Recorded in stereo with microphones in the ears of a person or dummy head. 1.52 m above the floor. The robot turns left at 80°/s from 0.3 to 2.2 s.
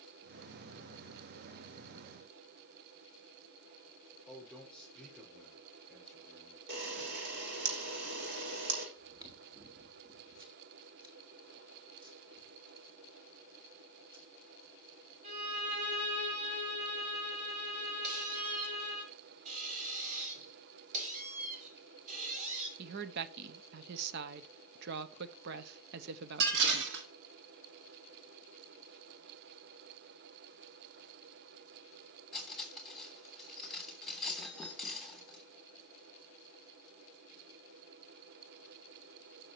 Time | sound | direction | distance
4.3 | a man speaking | 5° left (ahead or behind) | 5.5 m
6.7 | a camera shutter | 65° right (ahead or behind) | 2.5 m
9.0 | chewing | 25° right (ahead or behind) | 1.9 m
15.2 | a violin | 35° right (ahead or behind) | 3 m
18.0 | a squeak | 40° right (ahead or behind) | 3.5 m
22.8 | a woman speaking | 55° right (ahead or behind) | 0.6 m
26.4 | dishes clattering | 65° right (ahead or behind) | 1.8 m
32.3 | cutlery clinking | 5° left (ahead or behind) | 3 m